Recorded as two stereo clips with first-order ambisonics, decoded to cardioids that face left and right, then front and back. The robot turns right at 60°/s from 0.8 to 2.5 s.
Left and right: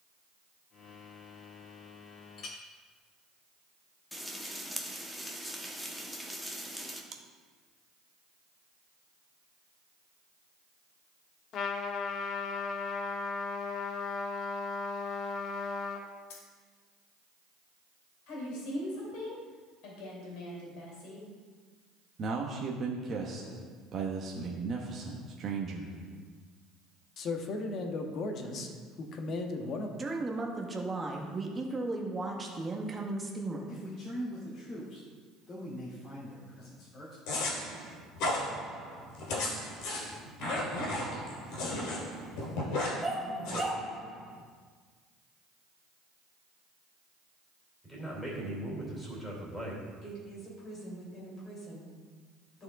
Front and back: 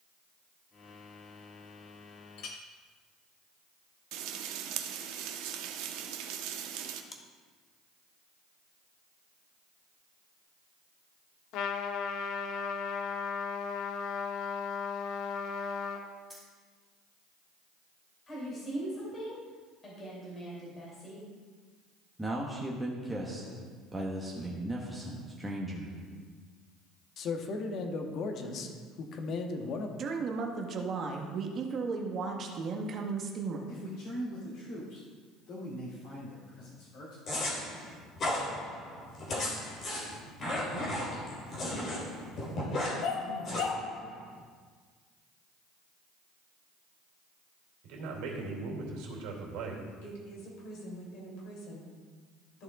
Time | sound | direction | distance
2.4 | a clink | 30° left | 1.7 m
4.1 | frying | straight behind | 0.8 m
7.1 | chewing | 65° right | 0.8 m
11.5 | a trumpet | 35° left | 0.7 m
16.3 | keys jangling | 90° left | 2.5 m
18.3 | a woman speaking | 70° left | 3 m
22.2 | a man speaking | 100° right | 0.8 m
27.2 | a man speaking | 45° left | 0.8 m
30.0 | a woman speaking | 155° right | 0.8 m
33.7 | a man speaking | 30° left | 2.5 m
37.3 | a zipper | 60° left | 3.5 m
42.8 | a dog barking | 10° right | 1.6 m
47.8 | a man speaking | 170° left | 2.5 m
50.0 | a woman speaking | 25° left | 3 m